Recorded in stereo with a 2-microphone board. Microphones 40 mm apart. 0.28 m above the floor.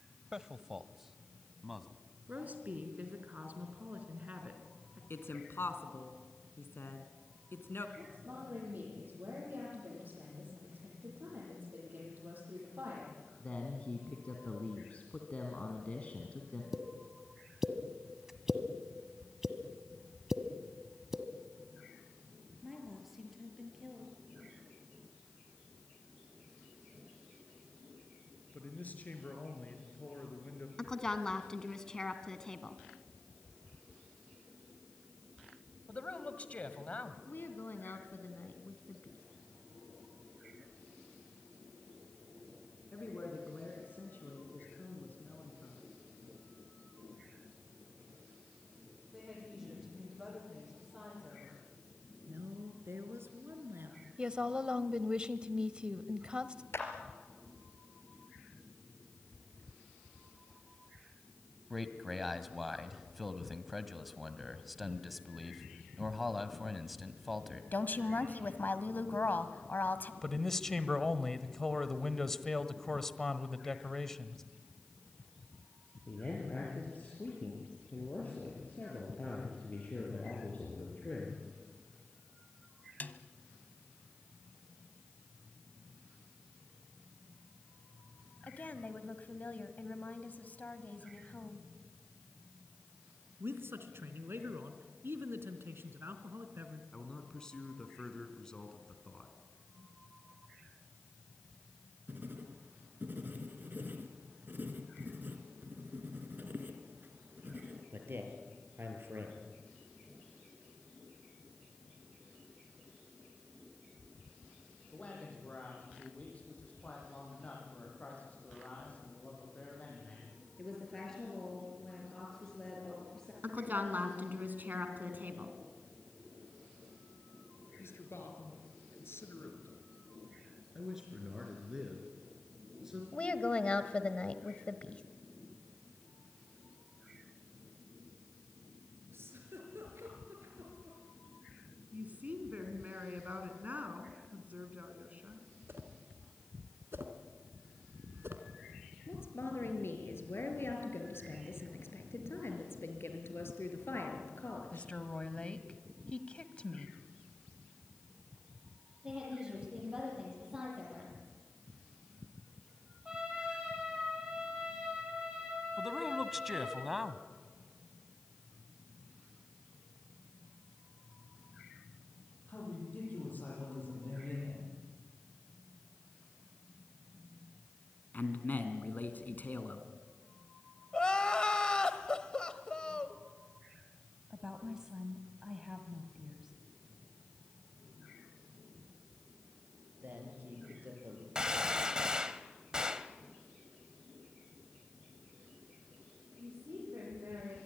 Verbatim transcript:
Special faults. Muzzle. Roast beef is a cosmopolitan habit. It's impossible, he said. It's no... What's bothering me is where we are to understand this unexpected plant that's been given to us through the fire. Then he picked up the leaves, put them on a dish, and took them... My love seemed to have been killed. But in this chamber only, the color of the window... Uncle John laughed and drew his chair up to the table. Well, the room looks cheerful now. We are going out for the night with the beef. Everywhere the glare accentuated his toneless melancholy. They had leisure to think of other things besides our work. No, there was one lamp. He has all along been wishing to meet you in constant... Great gray eyes wide, filled with incredulous wonder, stunned disbelief, Norhala for an instant faltered. Don't you monkey with my Lulu girl, or I'll t- But in this chamber only, the color of the windows failed to correspond with the decorations. The ant practiced squeaking, conversing several times to be sure that everything was true. Again, they would look familiar and remind us of stargazing at home. With such a training later on, even the temptations of alcoholic beverage... I will not pursue the further result of the thought. But Dick, I'm afraid. The wagons were out in two weeks, which is quite long enough for a crisis to arise in the love affair of any man. It was the fashion of old when an ox was led over for sex. Uncle John laughed and drew his chair up to the table. Mister Bottom, consider it. I wish Bernard had lived. So we are going out for the night with the beef. You seem very merry about it now, observed Alyosha. What's bothering me is where we ought to go to spend this unexpected time that's been given to us through the fire at the college. Mister Roylake, he kicked me. They had leisure to think of other things besides their work. Well, the room looks cheerful now. How ridiculous I was a marionette. And men relate a tale of... About my son, I have no fears. Then he picked up the leaf. You seem very merry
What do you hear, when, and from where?
0.3 s a man speaking: 15° right (ahead or behind), 1.1 m; by 2.0 s centre (ahead or behind), 1.7 m
2.3 s a woman speaking: 40° right (ahead or behind), 4 m
5.1 s a woman speaking: 65° left (ahead or behind), 3 m
8.0 s a woman speaking: 50° right (ahead or behind), 9 m
13.4 s a man speaking: 35° left (ahead or behind), 2.5 m
16.7 s a pop: 10° right (ahead or behind), 1.4 m
22.6 s a woman speaking: 5° right (ahead or behind), 4.5 m
28.5 s a man speaking: 40° left (ahead or behind), 4 m
30.8 s a woman speaking: 15° left (ahead or behind), 1.9 m
35.9 s a man speaking: 35° left (ahead or behind), 1.9 m
37.2 s a woman speaking: 60° left (ahead or behind), 2.0 m
42.9 s a man speaking: 50° left (ahead or behind), 3.5 m
49.1 s a woman speaking: 5° right (ahead or behind), 10 m
52.3 s a woman speaking: 75° right (ahead or behind), 3.5 m
54.2 s a woman speaking: 25° right (ahead or behind), 1.1 m
56.7 s a clap: 75° left (ahead or behind), 4 m
61.7 s a man speaking: centre (ahead or behind), 1.8 m
67.7 s a woman speaking: 50° left (ahead or behind), 1.6 m
70.2 s a man speaking: 10° left (ahead or behind), 1.2 m
76.1 s a man speaking: 40° left (ahead or behind), 6 m
83.0 s a snare drum: 45° left (ahead or behind), 1.0 m
88.4 s a woman speaking: 45° left (ahead or behind), 1.7 m
93.4 s a man speaking: 70° right (ahead or behind), 3 m
96.9 s a man speaking: 15° left (ahead or behind), 3 m
102.1 s writing: 50° right (ahead or behind), 2.5 m
107.9 s a man speaking: 60° right (ahead or behind), 5.5 m
114.9 s a man speaking: 35° left (ahead or behind), 10 m
120.6 s a woman speaking: 15° left (ahead or behind), 5 m
123.4 s a woman speaking: 45° right (ahead or behind), 3.5 m
127.8 s a man speaking: 75° left (ahead or behind), 4.5 m
130.8 s a man speaking: 15° right (ahead or behind), 3.5 m
133.1 s a woman speaking: 30° left (ahead or behind), 1.6 m
139.1 s a giggle: 75° right (ahead or behind), 5.5 m
141.9 s a woman speaking: 40° right (ahead or behind), 3.5 m
145.7 s a whoosh: 70° right (ahead or behind), 2 m
149.1 s a woman speaking: 70° left (ahead or behind), 5 m
154.7 s a woman speaking: 30° left (ahead or behind), 1.7 m
159.0 s a woman speaking: 15° right (ahead or behind), 8.5 m
163.1 s a trumpet: 20° right (ahead or behind), 6 m
165.8 s a man speaking: 5° right (ahead or behind), 1.4 m
172.5 s a man speaking: 45° left (ahead or behind), 9.5 m
178.1 s a man speaking: 45° left (ahead or behind), 2.5 m
180.9 s crying: 20° left (ahead or behind), 1.5 m
184.3 s a woman speaking: 10° right (ahead or behind), 2.0 m
190.0 s a man speaking: 45° right (ahead or behind), 6.5 m
191.3 s a gunshot: 20° right (ahead or behind), 1.2 m
196.4 s a woman speaking: 85° right, 10 m